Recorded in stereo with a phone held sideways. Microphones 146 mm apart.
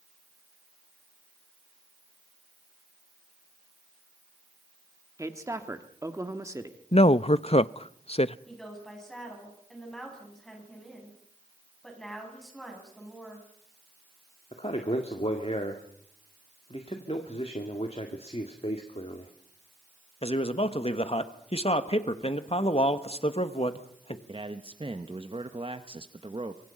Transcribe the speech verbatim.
Kate Stafford, Oklahoma City. No, her cook, said, He goes by saddle, and the mountains hem him in. But now he smiles the more. I caught a glimpse of white hair, but he took no position in which I could see his face clearly. As he was about to leave the hut, he saw a paper pinned upon the wall with a sliver of wood, and it added spin to his vertical axis with the rope.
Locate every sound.
5.2 s a woman speaking: 20° right (ahead or behind), 1.3 m
6.9 s a woman speaking: 45° left (ahead or behind), 0.5 m
8.5 s a woman speaking: 5° left (ahead or behind), 7.5 m
14.5 s a man speaking: 45° left (ahead or behind), 1.8 m
20.2 s a man speaking: 40° left (ahead or behind), 1.3 m
24.3 s a man speaking: 40° right (ahead or behind), 1.0 m